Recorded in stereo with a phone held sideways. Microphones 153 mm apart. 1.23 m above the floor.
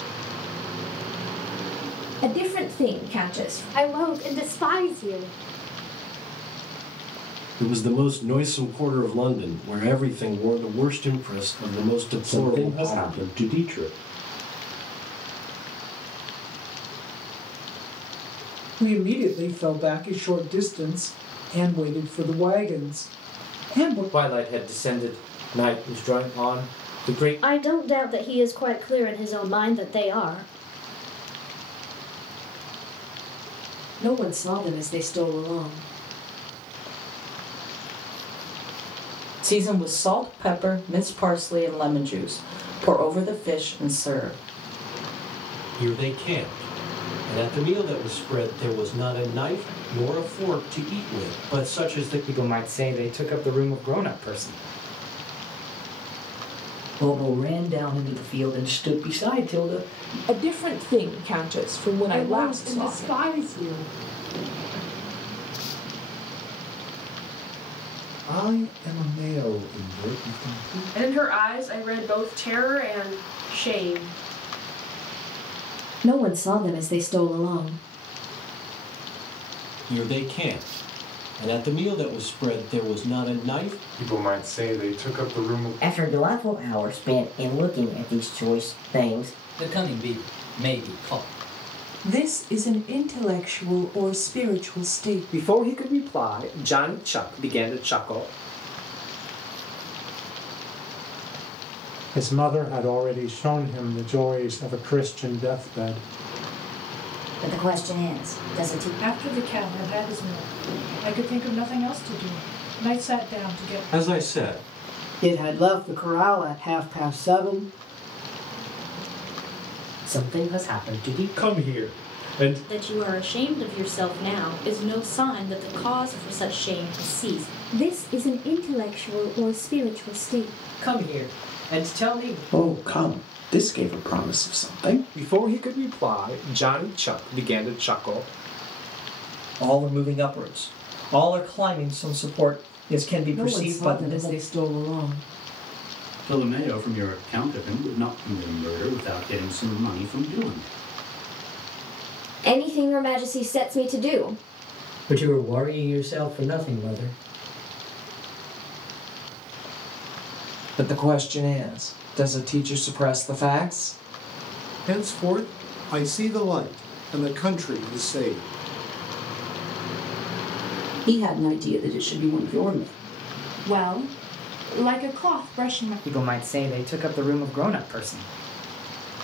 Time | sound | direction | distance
2.2 | a woman speaking | 55° right (ahead or behind) | 0.7 m
3.8 | a woman speaking | 10° left (ahead or behind) | 0.7 m
7.6 | a man speaking | 60° right (ahead or behind) | 0.7 m
12.2 | a woman speaking | 55° right (ahead or behind) | 0.7 m
18.8 | a woman speaking | 35° right (ahead or behind) | 1.0 m
24.1 | a man speaking | 40° left (ahead or behind) | 0.6 m
27.4 | a woman speaking | 40° left (ahead or behind) | 0.5 m
34.0 | a woman speaking | 45° right (ahead or behind) | 1.5 m
39.4 | a woman speaking | 35° right (ahead or behind) | 1.4 m
45.8 | a man speaking | 25° right (ahead or behind) | 1.8 m
52.3 | a man speaking | 65° right (ahead or behind) | 0.9 m
57.0 | a man speaking | 55° right (ahead or behind) | 1.5 m
60.3 | a woman speaking | 35° right (ahead or behind) | 0.6 m
62.1 | a woman speaking | 55° right (ahead or behind) | 0.9 m
68.3 | a man speaking | 55° right (ahead or behind) | 1.4 m
71.0 | a woman speaking | 10° right (ahead or behind) | 1.6 m
76.0 | a woman speaking | 25° right (ahead or behind) | 0.5 m
79.9 | a man speaking | 40° left (ahead or behind) | 0.8 m
84.0 | a man speaking | 20° right (ahead or behind) | 1.7 m
85.8 | a man speaking | 65° left (ahead or behind) | 0.9 m
89.6 | a man speaking | 50° right (ahead or behind) | 1.5 m
92.0 | a woman speaking | 20° right (ahead or behind) | 0.8 m
95.3 | a man speaking | 10° left (ahead or behind) | 0.8 m
102.2 | a man speaking | centre (ahead or behind) | 1.2 m
107.4 | a woman speaking | 15° right (ahead or behind) | 1.4 m
109.0 | a woman speaking | 50° right (ahead or behind) | 2.0 m
113.9 | a man speaking | 5° right (ahead or behind) | 1.9 m
115.2 | a man speaking | 45° right (ahead or behind) | 0.8 m
120.1 | a woman speaking | 30° right (ahead or behind) | 1.3 m
121.4 | a woman speaking | 50° right (ahead or behind) | 0.8 m
122.7 | a woman speaking | 35° left (ahead or behind) | 0.7 m
127.7 | a woman speaking | centre (ahead or behind) | 1.3 m
130.8 | a woman speaking | 20° right (ahead or behind) | 1.0 m
132.5 | a woman speaking | 35° left (ahead or behind) | 0.6 m
135.2 | a man speaking | 40° right (ahead or behind) | 0.5 m
139.6 | a man speaking | 60° right (ahead or behind) | 1.5 m
143.3 | a woman speaking | 50° right (ahead or behind) | 1.9 m
146.3 | a man speaking | 55° right (ahead or behind) | 1.6 m
152.4 | a woman speaking | 45° right (ahead or behind) | 0.7 m
155.1 | a man speaking | 15° right (ahead or behind) | 1.5 m
160.8 | a woman speaking | 35° right (ahead or behind) | 1.1 m
164.9 | a man speaking | centre (ahead or behind) | 0.6 m
171.1 | a woman speaking | 50° right (ahead or behind) | 1.4 m
173.7 | a woman speaking | 55° right (ahead or behind) | 0.7 m
176.1 | a man speaking | 15° right (ahead or behind) | 0.7 m